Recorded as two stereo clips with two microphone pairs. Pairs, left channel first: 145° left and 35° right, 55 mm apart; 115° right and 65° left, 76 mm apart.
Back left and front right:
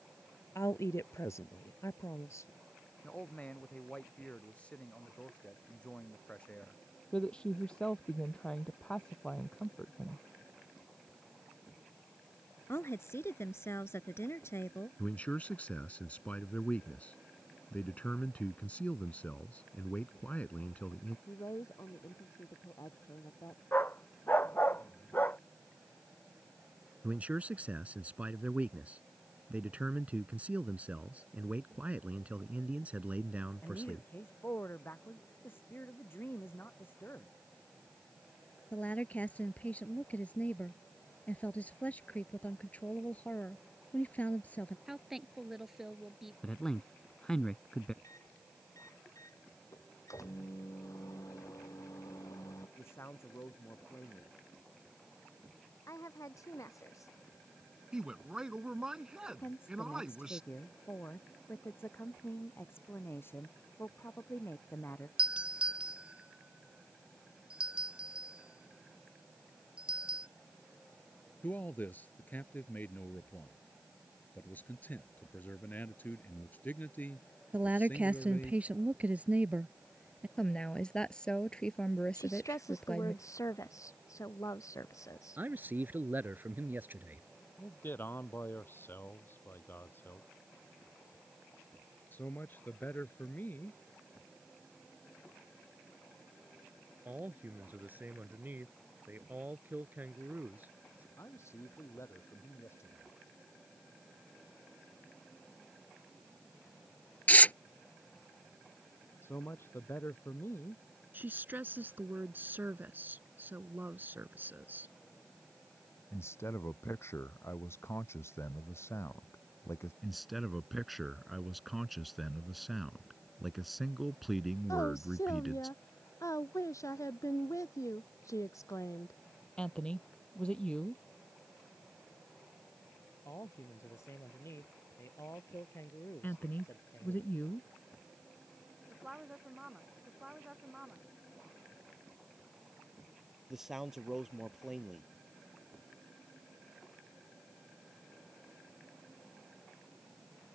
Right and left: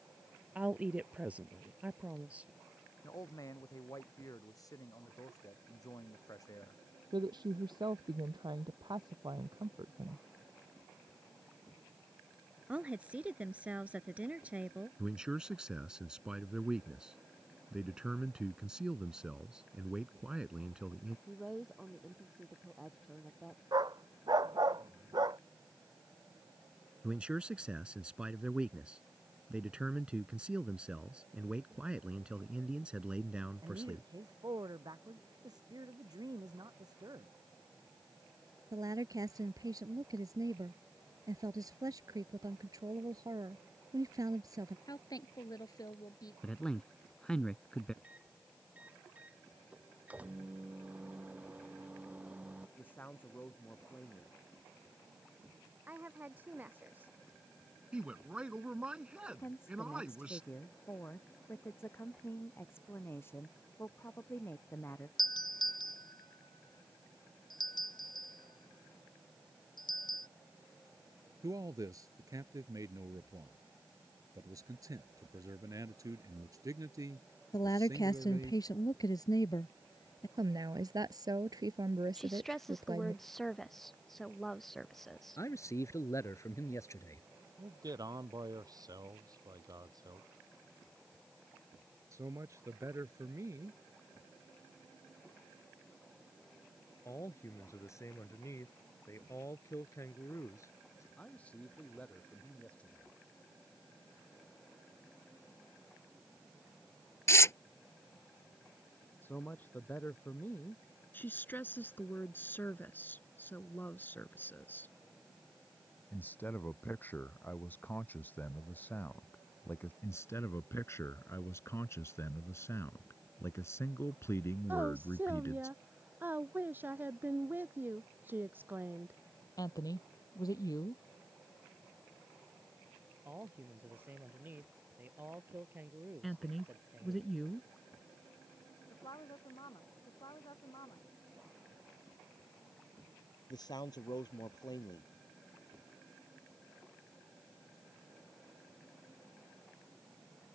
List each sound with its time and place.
0.6 s a woman speaking: 135° left
3.0 s a man speaking: 150° right
7.1 s a woman speaking: 70° left
12.7 s a woman speaking: 135° left
15.0 s a man speaking: 130° left
21.3 s a woman speaking: 150° left
23.7 s a dog barking: 90° left
27.0 s a man speaking: straight ahead
33.6 s a man speaking: 95° left
38.7 s a woman speaking: 85° left
44.9 s a woman speaking: 120° right
46.4 s a man speaking: 170° right
48.0 s a microwave: 135° left
52.8 s a man speaking: straight behind
55.9 s a woman speaking: 130° left
57.9 s a man speaking: 15° left
59.4 s a woman speaking: 170° right
65.2 s a doorbell: 105° right
71.4 s a man speaking: 90° left
77.5 s a woman speaking: 100° right
80.4 s a woman speaking: 70° left
82.2 s a woman speaking: 160° left
85.4 s a man speaking: 80° right
87.6 s a man speaking: 95° left
92.1 s a man speaking: 100° left
97.0 s a man speaking: 80° right
101.2 s a man speaking: 175° left
107.3 s tearing paper: 160° right
109.2 s a man speaking: 175° right
111.1 s a woman speaking: 65° right
116.1 s a man speaking: straight behind
120.0 s a man speaking: 125° right
124.7 s a woman speaking: 130° left
129.6 s a woman speaking: 145° right
133.2 s a man speaking: 125° left
136.2 s a woman speaking: 155° left
138.9 s a woman speaking: 115° right
143.5 s a man speaking: 120° right